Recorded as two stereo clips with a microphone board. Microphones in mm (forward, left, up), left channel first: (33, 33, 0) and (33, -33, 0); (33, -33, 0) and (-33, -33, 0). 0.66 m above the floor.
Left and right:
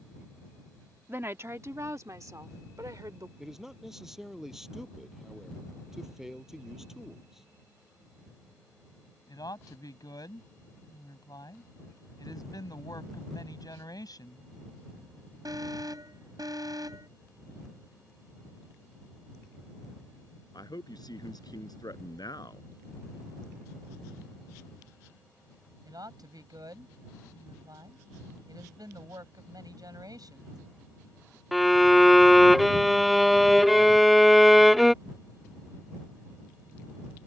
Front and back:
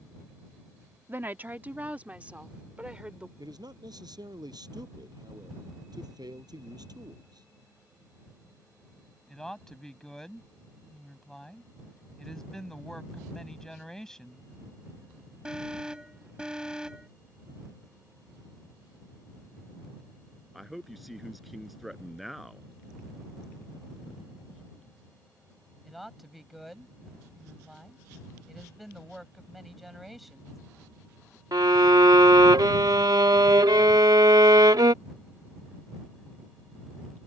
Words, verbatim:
Then I tried to rouse myself, but I heard the... It is not necessarily stupid, however, to fail to use tools. It ought to be good, he replied. It has been the work of many generations. I hope you see whose kings threaten now. It ought to be good, he replied. It has been the work of many generations.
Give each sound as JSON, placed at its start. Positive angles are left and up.
{"t": 1.1, "sound": "a woman speaking", "azimuth_deg": -135}
{"t": 3.4, "sound": "a man speaking", "azimuth_deg": -175}
{"t": 9.3, "sound": "a woman speaking", "azimuth_deg": 80}
{"t": 15.4, "sound": "an alarm", "azimuth_deg": -105}
{"t": 20.5, "sound": "a man speaking", "azimuth_deg": 90}
{"t": 25.8, "sound": "a woman speaking", "azimuth_deg": -90}
{"t": 31.5, "sound": "a violin", "azimuth_deg": -175}